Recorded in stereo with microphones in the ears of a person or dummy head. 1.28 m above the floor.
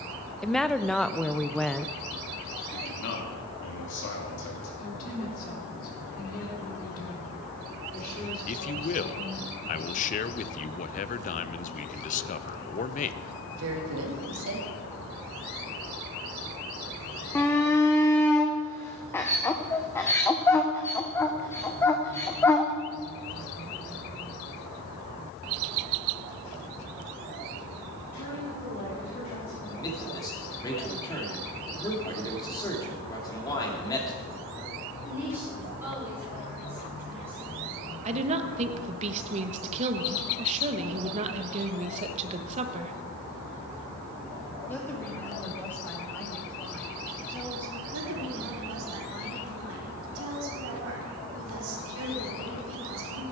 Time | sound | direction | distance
0.4 | a woman speaking | centre (ahead or behind) | 0.5 m
2.7 | a man speaking | 60° left (ahead or behind) | 2.5 m
4.8 | a woman speaking | 50° left (ahead or behind) | 3.5 m
8.5 | a man speaking | 35° left (ahead or behind) | 0.5 m
13.5 | a woman speaking | 85° right | 2.5 m
17.4 | a shout | 15° left (ahead or behind) | 0.6 m
28.1 | a woman speaking | 40° left (ahead or behind) | 8 m
29.7 | a man speaking | 20° left (ahead or behind) | 2.5 m
35.0 | a woman speaking | 10° right (ahead or behind) | 5 m
38.0 | a woman speaking | 35° right (ahead or behind) | 1.1 m
44.7 | a woman speaking | 10° left (ahead or behind) | 1.9 m
47.9 | a woman speaking | 75° right (ahead or behind) | 4 m